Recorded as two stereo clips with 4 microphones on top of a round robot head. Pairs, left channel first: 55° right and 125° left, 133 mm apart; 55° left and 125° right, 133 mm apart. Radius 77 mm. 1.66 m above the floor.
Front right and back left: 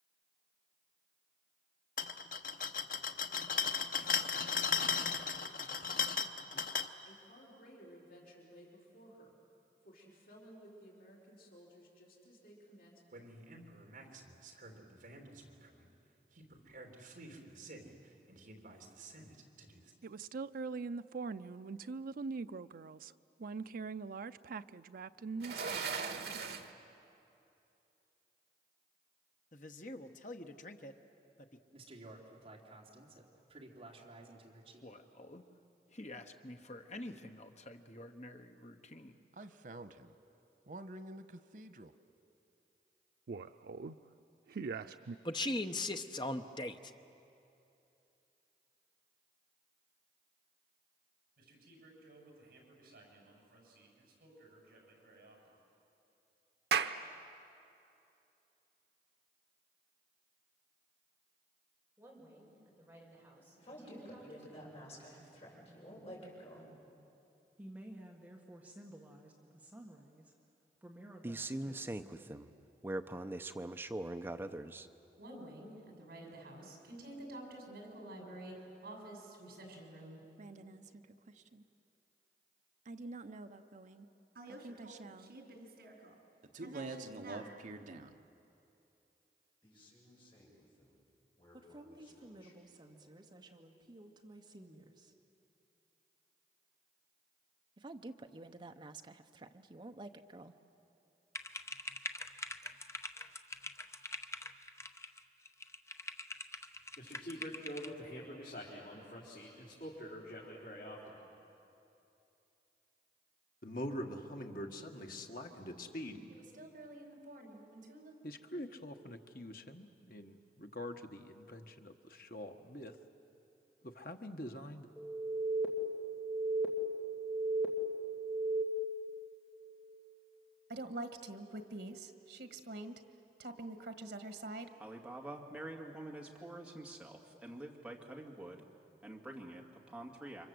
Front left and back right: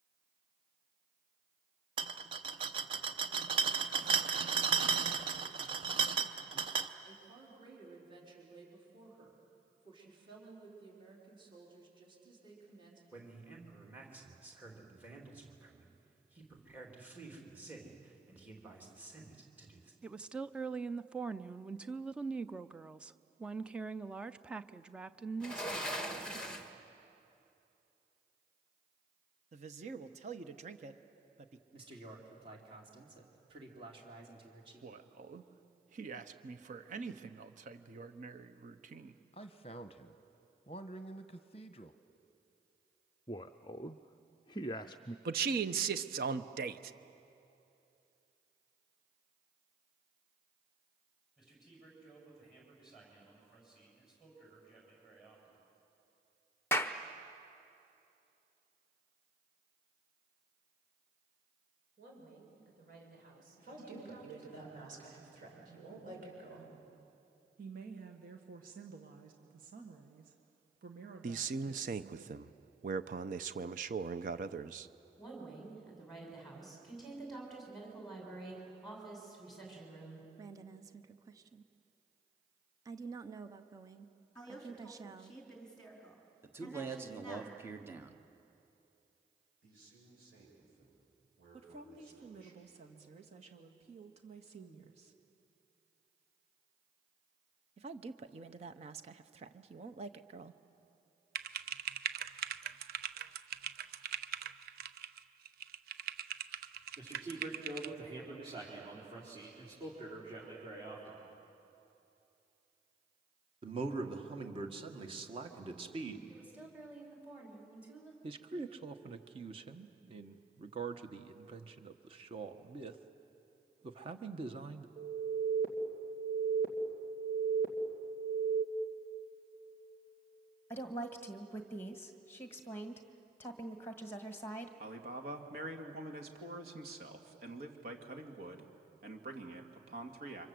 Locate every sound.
2.0 s a rattle: 75° right, 0.8 m
7.0 s a woman speaking: 70° right, 4.5 m
13.1 s a man speaking: 155° left, 3.5 m
20.0 s a woman speaking: 150° left, 0.6 m
25.4 s a sliding door: 135° left, 1.4 m
29.5 s a man speaking: 85° right, 1.2 m
31.7 s a man speaking: straight behind, 3.5 m
34.8 s a man speaking: 95° right, 1.2 m
39.3 s a man speaking: 100° left, 0.9 m
43.3 s a man speaking: 115° left, 0.5 m
45.2 s a man speaking: 110° right, 0.8 m
51.4 s a man speaking: 145° left, 8.5 m
56.7 s a clap: 125° left, 0.8 m
62.0 s a woman speaking: 155° right, 6.5 m
63.6 s a woman speaking: 100° right, 8 m
67.6 s a woman speaking: 150° right, 1.6 m
71.2 s a man speaking: 155° right, 0.7 m
75.2 s a woman speaking: 145° left, 7 m
80.4 s a woman speaking: 165° left, 0.9 m
84.3 s a woman speaking: 135° left, 5 m
86.4 s a man speaking: 160° left, 1.3 m
89.6 s a man speaking: 110° right, 9 m
91.5 s a woman speaking: 170° right, 2 m
97.8 s a woman speaking: 175° right, 0.9 m
101.3 s typing on a keyboard: 125° right, 0.8 m
107.0 s a man speaking: 80° right, 4.5 m
113.6 s a man speaking: 75° right, 2.0 m
116.3 s a woman speaking: 155° left, 4.5 m
118.2 s a man speaking: 75° right, 1.2 m
125.0 s an alarm: 145° right, 2.5 m
130.7 s a woman speaking: 130° left, 1.6 m
134.8 s a man speaking: 150° right, 2 m